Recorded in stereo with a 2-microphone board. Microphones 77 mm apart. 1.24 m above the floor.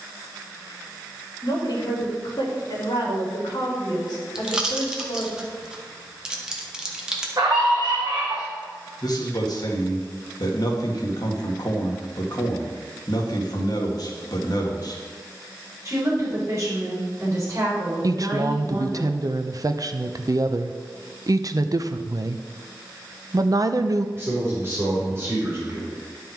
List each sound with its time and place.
1.4 s a woman speaking: 65° left (ahead or behind), 3 m
4.3 s a pop: 10° right (ahead or behind), 1.2 m
7.4 s a scream: 50° right (ahead or behind), 1.5 m
9.0 s a man speaking: 60° left (ahead or behind), 1.7 m
15.8 s a woman speaking: 35° right (ahead or behind), 4 m
18.0 s a woman speaking: 50° right (ahead or behind), 0.6 m
24.1 s a man speaking: 30° right (ahead or behind), 4 m